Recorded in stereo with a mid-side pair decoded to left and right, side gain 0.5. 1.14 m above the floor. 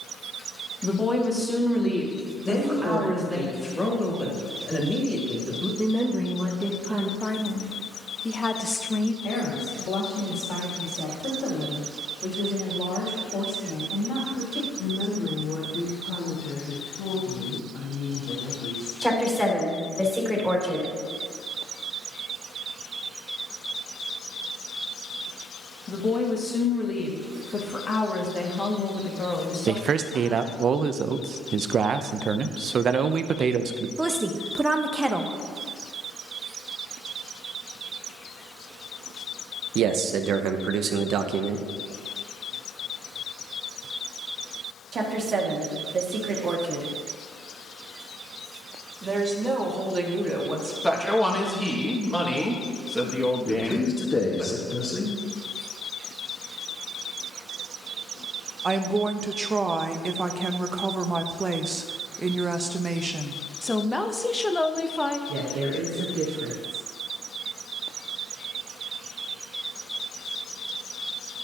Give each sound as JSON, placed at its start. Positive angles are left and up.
{"t": 0.8, "sound": "a woman speaking", "azimuth_deg": 15, "distance_m": 1.8}
{"t": 2.5, "sound": "a woman speaking", "azimuth_deg": 25, "distance_m": 2.5}
{"t": 5.8, "sound": "a woman speaking", "azimuth_deg": -20, "distance_m": 1.1}
{"t": 7.2, "sound": "a woman speaking", "azimuth_deg": 25, "distance_m": 0.9}
{"t": 9.2, "sound": "a woman speaking", "azimuth_deg": 65, "distance_m": 2.5}
{"t": 14.8, "sound": "a woman speaking", "azimuth_deg": 65, "distance_m": 1.5}
{"t": 19.0, "sound": "a woman speaking", "azimuth_deg": 0, "distance_m": 3.0}
{"t": 25.9, "sound": "a woman speaking", "azimuth_deg": 35, "distance_m": 1.8}
{"t": 29.7, "sound": "a man speaking", "azimuth_deg": -50, "distance_m": 0.5}
{"t": 34.0, "sound": "a woman speaking", "azimuth_deg": -15, "distance_m": 0.9}
{"t": 39.8, "sound": "a man speaking", "azimuth_deg": -70, "distance_m": 0.6}
{"t": 44.9, "sound": "a woman speaking", "azimuth_deg": -55, "distance_m": 1.5}
{"t": 49.0, "sound": "a woman speaking", "azimuth_deg": -35, "distance_m": 1.6}
{"t": 50.8, "sound": "a man speaking", "azimuth_deg": -5, "distance_m": 1.8}
{"t": 53.5, "sound": "a man speaking", "azimuth_deg": 20, "distance_m": 1.5}
{"t": 58.6, "sound": "a woman speaking", "azimuth_deg": -30, "distance_m": 0.7}
{"t": 63.6, "sound": "a woman speaking", "azimuth_deg": 10, "distance_m": 0.7}
{"t": 65.3, "sound": "a woman speaking", "azimuth_deg": -70, "distance_m": 1.3}